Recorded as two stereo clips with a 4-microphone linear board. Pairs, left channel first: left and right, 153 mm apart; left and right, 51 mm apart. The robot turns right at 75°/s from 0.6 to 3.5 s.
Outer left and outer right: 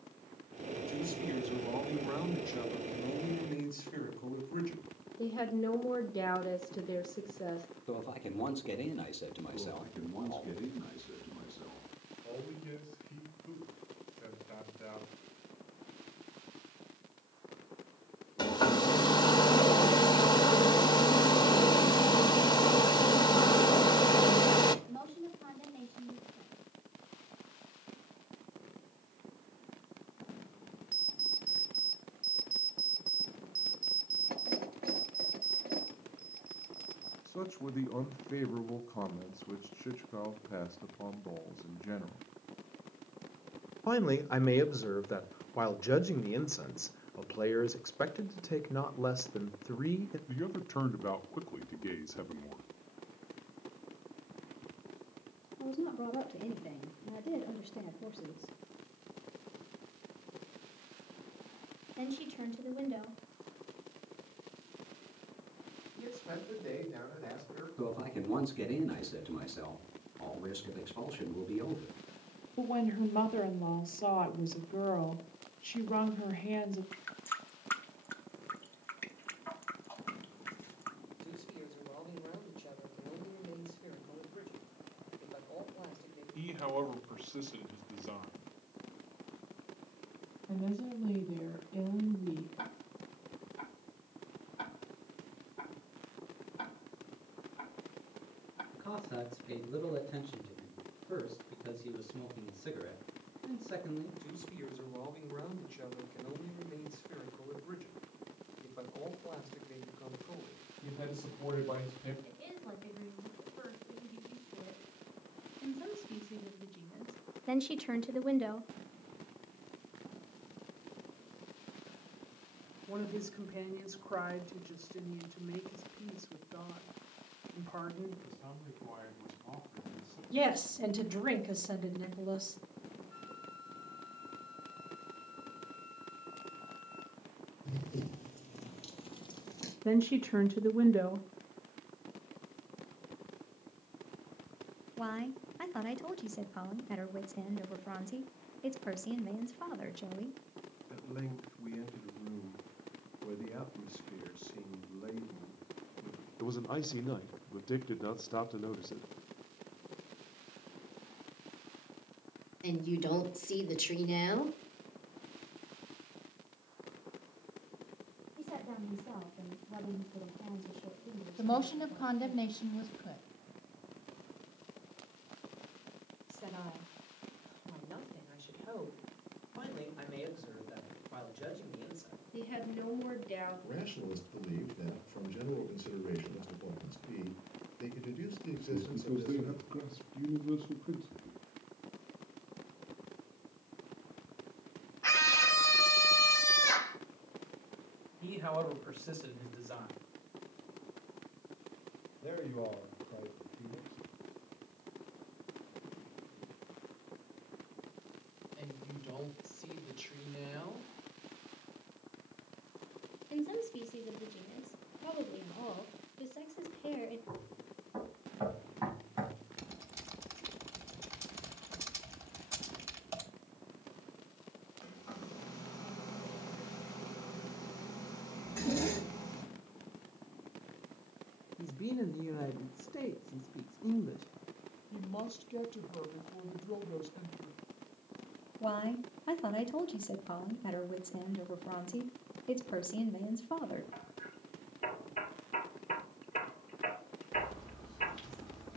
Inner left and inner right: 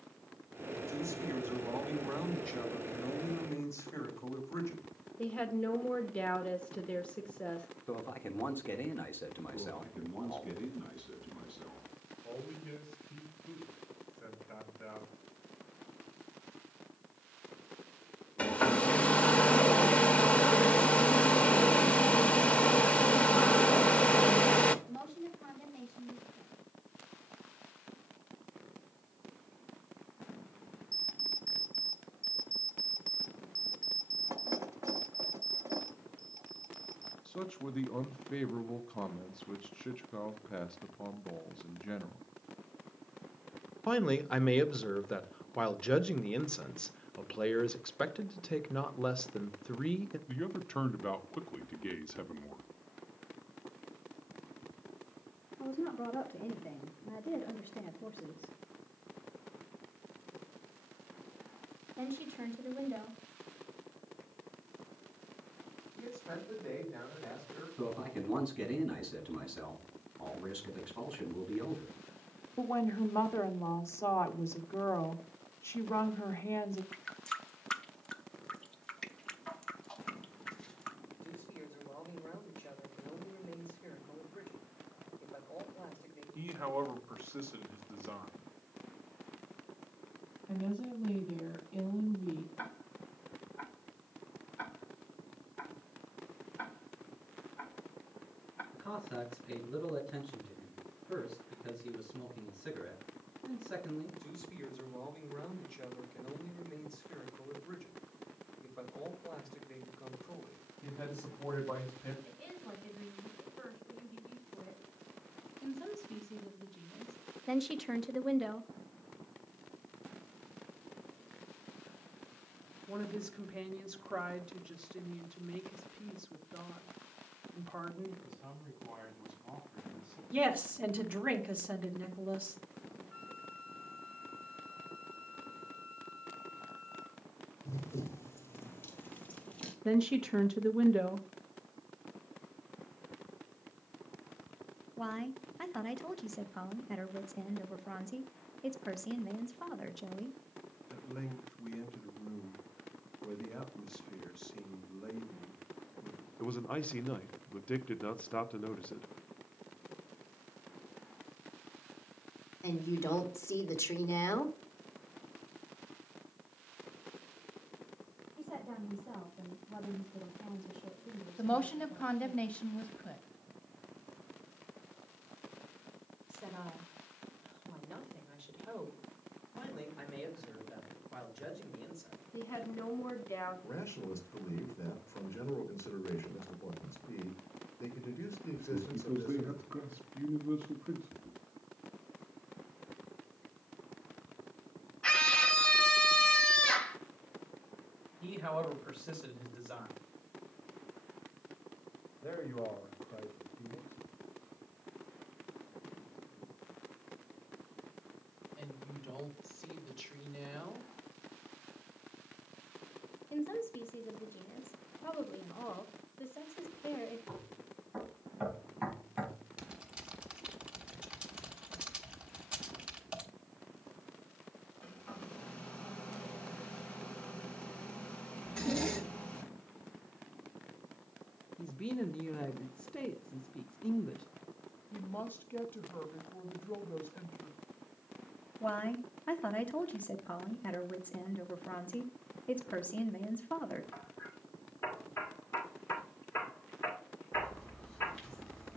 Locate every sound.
0.9 s a man speaking: 95° right, 2.5 m; by 4.8 s 100° left, 2.5 m
5.2 s a woman speaking: 25° left (ahead or behind), 0.8 m
7.9 s a man speaking: 45° left (ahead or behind), 1.1 m
9.5 s a man speaking: 20° right (ahead or behind), 5.5 m
12.2 s a man speaking: 10° left (ahead or behind), 3.5 m
18.4 s a hair dryer: 30° left (ahead or behind), 0.6 m
24.9 s a woman speaking: 15° right (ahead or behind), 5 m
30.9 s an alarm clock: 80° right, 0.6 m
37.2 s a man speaking: 20° left (ahead or behind), 0.6 m
43.9 s a man speaking: 20° left (ahead or behind), 0.6 m
50.3 s a man speaking: 20° left (ahead or behind), 0.6 m
55.6 s a woman speaking: 40° left (ahead or behind), 1.5 m
62.0 s a woman speaking: 45° right (ahead or behind), 1.2 m
66.0 s a man speaking: centre (ahead or behind), 4.5 m
67.8 s a man speaking: 20° right (ahead or behind), 4.5 m
72.6 s a woman speaking: 65° left (ahead or behind), 1.1 m
76.9 s a running tap: 15° left (ahead or behind), 0.7 m
81.2 s a man speaking: 35° left (ahead or behind), 3.5 m
86.3 s a man speaking: 50° right (ahead or behind), 1.0 m
90.5 s a woman speaking: 25° right (ahead or behind), 6 m
92.6 s ticking: 35° left (ahead or behind), 1.3 m
98.7 s a man speaking: 20° right (ahead or behind), 6 m
104.2 s a man speaking: 5° left (ahead or behind), 3 m
110.8 s a man speaking: 30° left (ahead or behind), 3.5 m
112.2 s a woman speaking: 5° right (ahead or behind), 6 m
115.6 s a woman speaking: 5° left (ahead or behind), 1.4 m
117.5 s a woman speaking: 5° right (ahead or behind), 0.7 m
122.9 s a woman speaking: 20° right (ahead or behind), 1.4 m
128.2 s a man speaking: 20° right (ahead or behind), 4.5 m
130.3 s a woman speaking: 30° right (ahead or behind), 1.5 m
133.1 s a flute: 15° left (ahead or behind), 4.5 m
137.7 s running footsteps: 65° left (ahead or behind), 1.8 m; by 139.8 s 20° left (ahead or behind), 1.3 m
139.8 s a woman speaking: 15° right (ahead or behind), 0.6 m
145.0 s a woman speaking: centre (ahead or behind), 0.8 m
150.9 s a man speaking: 10° left (ahead or behind), 1.2 m
156.4 s a man speaking: 25° left (ahead or behind), 0.6 m
162.6 s a woman speaking: 70° left (ahead or behind), 1.2 m
168.4 s a woman speaking: 25° right (ahead or behind), 5.5 m
171.4 s a woman speaking: 30° left (ahead or behind), 0.8 m
176.3 s a woman speaking: 20° right (ahead or behind), 3 m
179.6 s a man speaking: 5° right (ahead or behind), 4 m
182.3 s a woman speaking: 65° left (ahead or behind), 1.6 m
183.6 s a man speaking: 65° left (ahead or behind), 2 m
188.5 s a man speaking: 35° right (ahead or behind), 1.0 m
195.0 s a scream: 20° left (ahead or behind), 1.3 m
198.2 s a man speaking: 20° right (ahead or behind), 3 m
202.2 s a man speaking: 50° left (ahead or behind), 1.6 m
208.6 s a woman speaking: 5° right (ahead or behind), 2.5 m
213.3 s a woman speaking: 50° left (ahead or behind), 1.3 m
217.3 s knocking: 25° right (ahead or behind), 5.5 m
219.6 s typing on a keyboard: 20° right (ahead or behind), 1.1 m
224.8 s a hair dryer: 20° left (ahead or behind), 1.6 m
228.4 s a zipper: 15° left (ahead or behind), 1.5 m
231.6 s a woman speaking: 20° left (ahead or behind), 0.8 m
234.9 s a woman speaking: 40° left (ahead or behind), 1.1 m
238.6 s a woman speaking: 35° left (ahead or behind), 1.1 m
243.9 s hammering: 50° left (ahead or behind), 2.5 m
247.3 s a bird: centre (ahead or behind), 4.5 m